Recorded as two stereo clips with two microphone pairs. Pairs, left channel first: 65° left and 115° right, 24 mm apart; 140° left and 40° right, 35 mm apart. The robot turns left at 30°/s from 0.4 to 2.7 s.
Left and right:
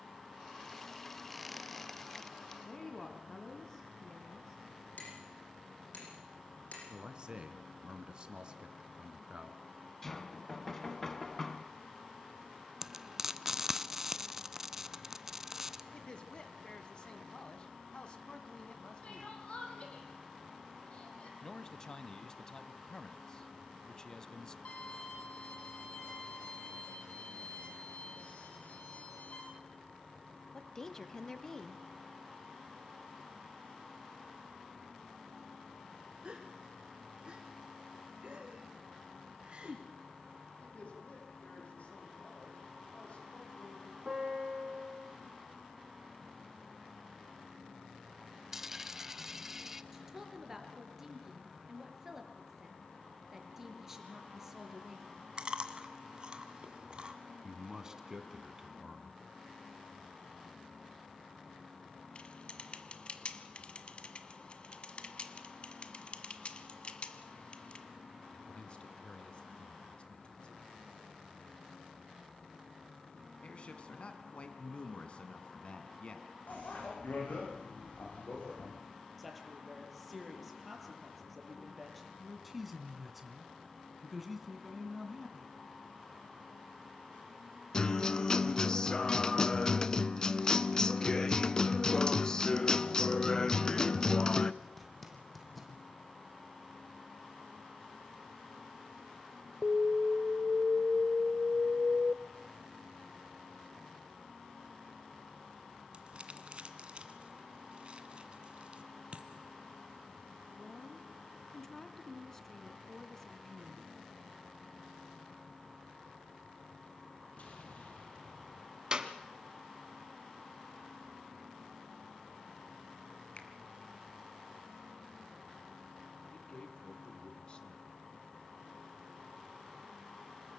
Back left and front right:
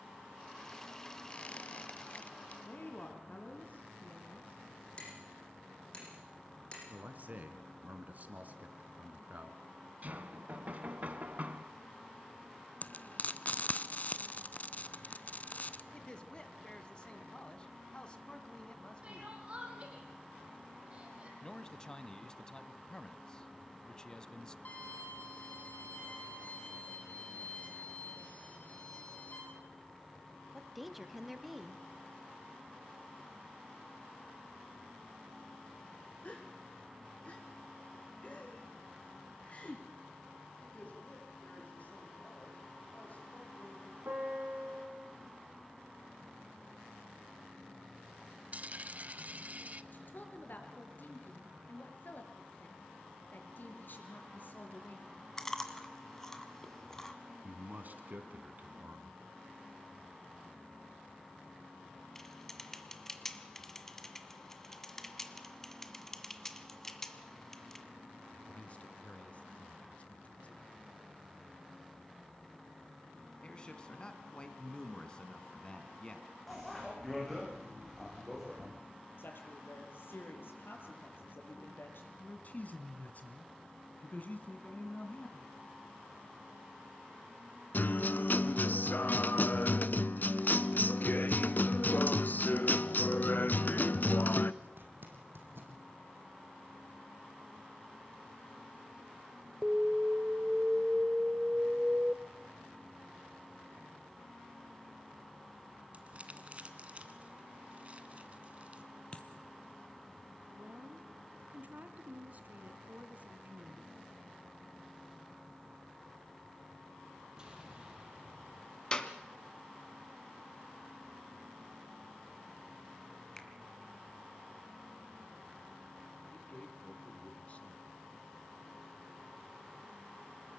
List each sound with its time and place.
1.3 s a squeak: 165° left, 0.5 m; by 2.5 s 125° left, 0.5 m
2.6 s a woman speaking: 125° left, 2.5 m; by 4.6 s 120° left, 2.5 m
5.0 s hammering: 80° left, 9 m
6.9 s a man speaking: 70° right, 2.5 m
10.0 s knocking: 10° right, 1.2 m
12.8 s frying: 175° left, 0.8 m
15.9 s a man speaking: 95° left, 2 m
19.0 s crying: 20° left, 5 m
21.4 s a man speaking: 95° left, 1.1 m
24.6 s a violin: 100° left, 6.5 m
30.5 s a woman speaking: 50° left, 0.9 m
36.2 s a gasp: 170° right, 3.5 m
40.6 s a man speaking: 95° left, 9.5 m
44.0 s a piano: 45° right, 5.5 m
48.5 s a dropped coin: 50° right, 0.7 m
49.9 s a woman speaking: 170° left, 4 m
55.4 s chewing: 150° right, 2 m
57.4 s a man speaking: 55° right, 2.5 m
62.1 s typing on a keyboard: 70° left, 1.6 m
68.3 s a man speaking: 100° left, 2.5 m
73.4 s a man speaking: 85° left, 2 m
76.5 s a bicycle bell: 55° left, 10 m
79.2 s a woman speaking: 155° left, 5.5 m
82.2 s a man speaking: 160° left, 1.8 m
87.7 s a guitar: 125° left, 0.7 m
94.6 s a zipper: 25° right, 4.5 m
99.6 s an alarm: 5° right, 0.7 m
105.9 s crumpling: 85° right, 1.8 m
109.1 s a dropped coin: 160° right, 2.5 m
110.5 s a woman speaking: 5° right, 2 m
117.4 s an explosion: 25° left, 4.5 m
118.9 s a clap: 165° right, 1.7 m
123.4 s a finger snap: 75° left, 2.5 m
126.3 s a man speaking: 105° left, 2.0 m